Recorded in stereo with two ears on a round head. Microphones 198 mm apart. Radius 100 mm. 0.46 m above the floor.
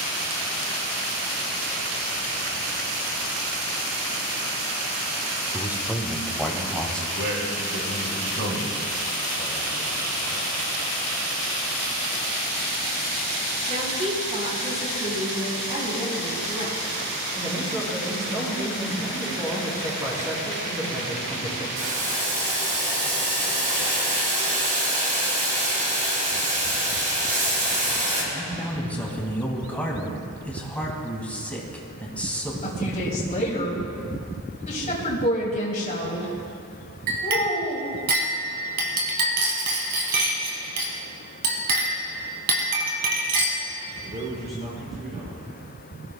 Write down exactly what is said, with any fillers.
It was plainly quite hot. Where did the engine go? The network is not being performed except by separate independent components. He found himself in the old car room. His heart grew sick and so. A few days later, the shepherd boy again shouted, "Whoa!" The village is nothing to be done.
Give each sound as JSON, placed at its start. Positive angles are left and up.
{"t": 5.5, "sound": "a man speaking", "side_deg": -10, "distance_m": 1.0}
{"t": 7.2, "sound": "a man speaking", "side_deg": -65, "distance_m": 4.0}
{"t": 13.7, "sound": "a woman speaking", "side_deg": -35, "distance_m": 4.0}
{"t": 17.4, "sound": "a man speaking", "side_deg": -15, "distance_m": 5.5}
{"t": 21.8, "sound": "boiling", "side_deg": -35, "distance_m": 4.0}
{"t": 28.3, "sound": "a man speaking", "side_deg": 5, "distance_m": 3.0}
{"t": 32.6, "sound": "a woman speaking", "side_deg": 35, "distance_m": 3.0}
{"t": 37.1, "sound": "a clink", "side_deg": -40, "distance_m": 2.5}
{"t": 44.0, "sound": "a man speaking", "side_deg": -30, "distance_m": 5.0}